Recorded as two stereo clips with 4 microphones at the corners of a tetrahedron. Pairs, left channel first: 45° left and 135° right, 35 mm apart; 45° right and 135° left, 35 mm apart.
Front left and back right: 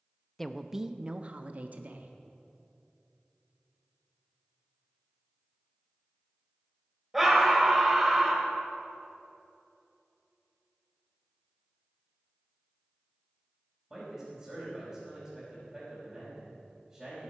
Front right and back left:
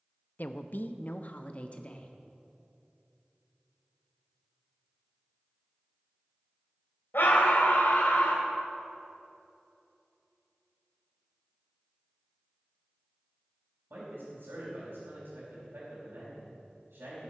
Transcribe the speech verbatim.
There will be no holiday today. Quite disconcerted by this unexpected effect of the magnet. Shaggy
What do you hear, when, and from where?
0.4 s a woman speaking: 35° right, 0.7 m; by 2.1 s 100° right, 1.6 m
7.1 s a scream: 50° right, 3.5 m
13.9 s a man speaking: 140° left, 5 m